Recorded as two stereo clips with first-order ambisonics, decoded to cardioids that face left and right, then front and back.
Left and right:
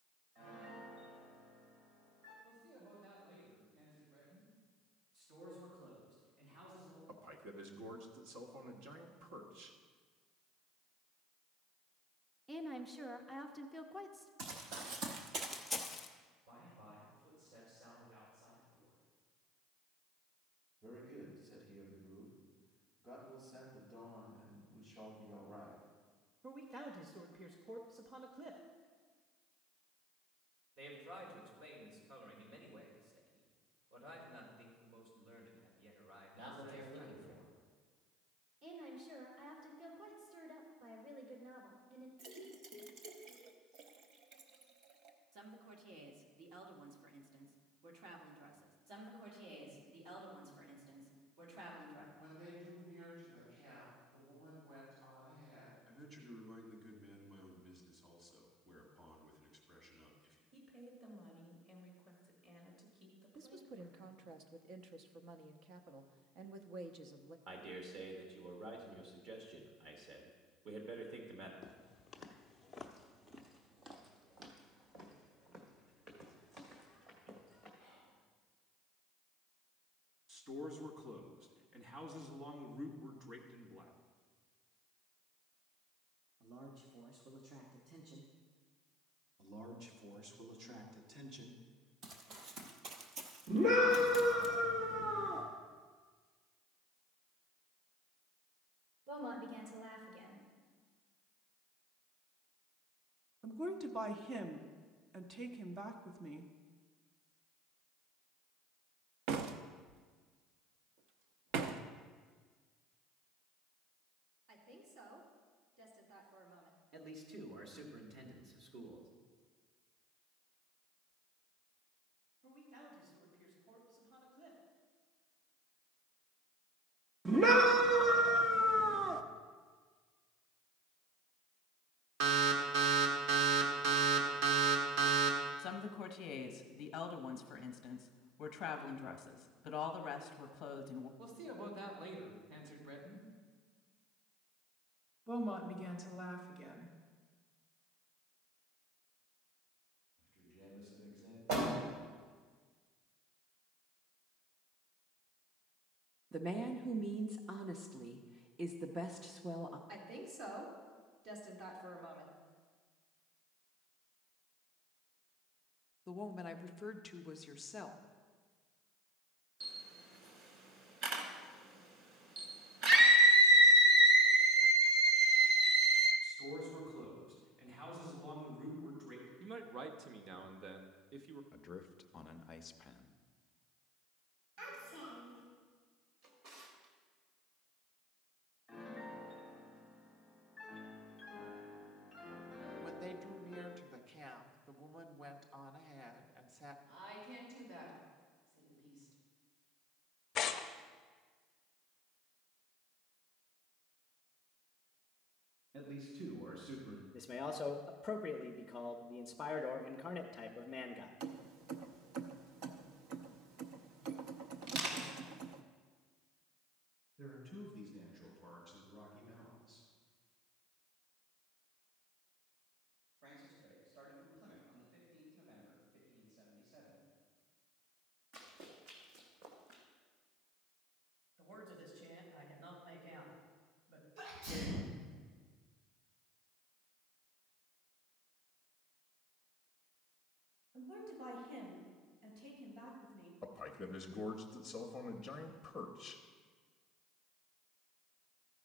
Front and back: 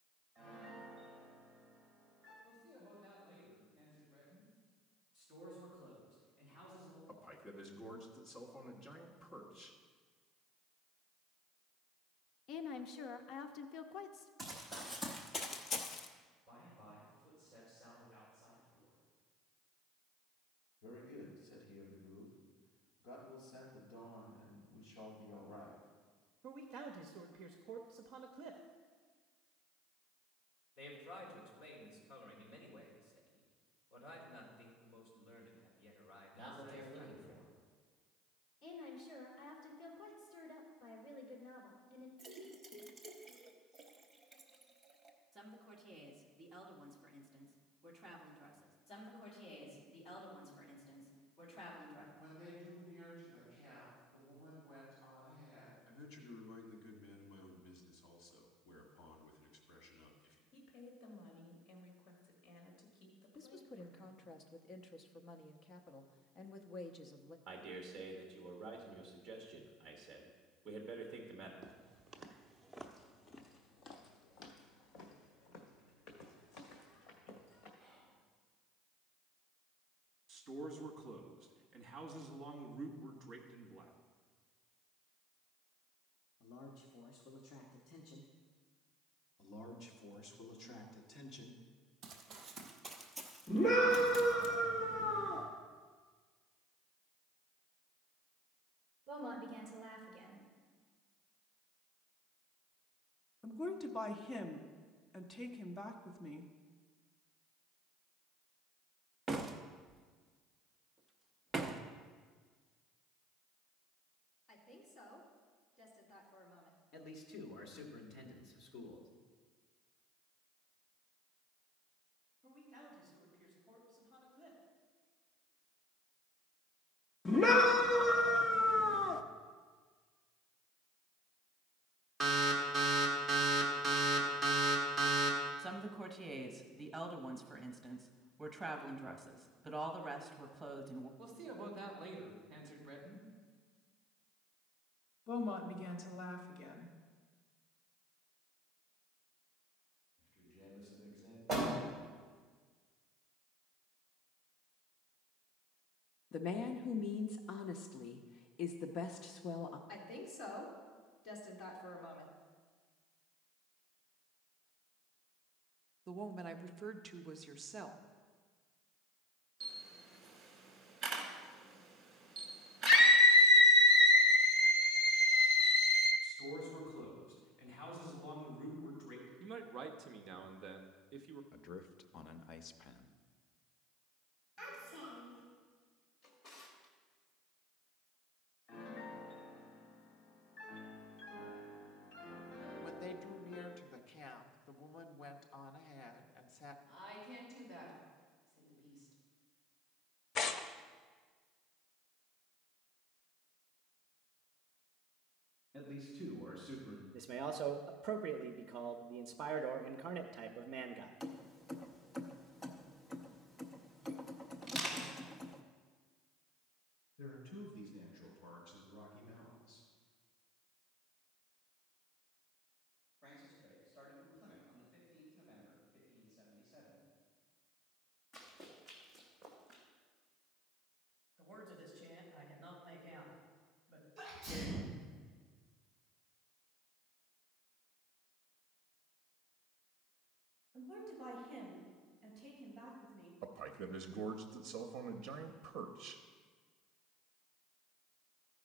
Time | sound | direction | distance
0.3 | a piano | 110° right | 3.5 m
2.4 | a man speaking | 75° right | 3.5 m
5.1 | a man speaking | 75° right | 4.5 m
7.1 | a man speaking | 75° right | 1.3 m
12.5 | a woman speaking | 5° right | 0.5 m
14.4 | running footsteps | 95° right | 1.8 m
16.5 | a man speaking | 100° right | 4.5 m
20.8 | a man speaking | 25° right | 4 m
26.4 | a man speaking | 155° right | 0.7 m
30.8 | a man speaking | 55° right | 3 m
36.3 | a man speaking | 105° right | 4 m
38.6 | a woman speaking | 55° right | 3 m
42.2 | a splash | 105° right | 0.8 m
45.3 | a woman speaking | 95° right | 1.5 m
48.9 | a woman speaking | 70° right | 3.5 m
52.2 | a woman speaking | 90° right | 4.5 m
55.9 | a man speaking | 20° right | 2 m
60.5 | a woman speaking | 30° right | 1.7 m
63.4 | a woman speaking | 60° right | 0.8 m
67.5 | a man speaking | 120° right | 1.1 m
71.6 | footsteps | 150° left | 0.9 m
77.8 | whispering | 105° right | 3.5 m
80.3 | a man speaking | 140° right | 1.5 m
86.4 | a man speaking | 40° right | 0.9 m
89.4 | a man speaking | 50° right | 1.4 m
92.0 | running footsteps | 130° right | 1.4 m
93.5 | a scream | 65° right | 1.5 m
99.1 | a woman speaking | 130° right | 3 m
103.4 | a woman speaking | 65° right | 0.7 m
109.3 | a door slam | 100° right | 0.6 m
114.5 | a woman speaking | 70° right | 2 m
116.9 | a man speaking | 40° right | 1.7 m
122.4 | a man speaking | 80° right | 4 m
127.2 | a scream | 35° right | 0.6 m
132.2 | an alarm | 90° right | 1.3 m
135.6 | a woman speaking | 105° left | 0.9 m
141.2 | a man speaking | 125° right | 2 m
145.3 | a woman speaking | 20° right | 1.5 m
150.2 | a man speaking | 65° right | 4.5 m
151.5 | a door slam | 105° right | 3.5 m
156.3 | a woman speaking | 25° right | 0.6 m
159.9 | a woman speaking | 50° right | 1.9 m
166.1 | a woman speaking | 145° left | 0.5 m
169.6 | a camera shutter | 120° right | 1.4 m
172.9 | a scream | 50° right | 2.0 m
176.2 | a man speaking | 35° right | 4 m
179.4 | a man speaking | 135° right | 0.6 m
181.5 | a man speaking | 30° left | 0.5 m
184.6 | a child speaking | 85° right | 4 m
186.2 | a drawer | 60° right | 1.4 m
188.7 | a piano | 10° right | 1.4 m
192.8 | a woman speaking | 25° right | 0.8 m
196.8 | a woman speaking | 80° right | 3.5 m
200.3 | tearing paper | 40° left | 0.6 m
205.7 | a man speaking | 95° right | 1.1 m
207.1 | a man speaking | 160° left | 0.5 m
211.2 | keys jangling | 80° right | 0.5 m
214.6 | crushing | 90° right | 1.6 m
217.2 | a man speaking | 25° right | 3 m
223.2 | a man speaking | 80° right | 3 m
228.3 | running footsteps | 75° right | 2.5 m
231.4 | a man speaking | 110° right | 3.5 m
234.2 | a sneeze | 120° right | 3 m
240.7 | a woman speaking | 125° right | 4.5 m
243.4 | a man speaking | 170° left | 0.6 m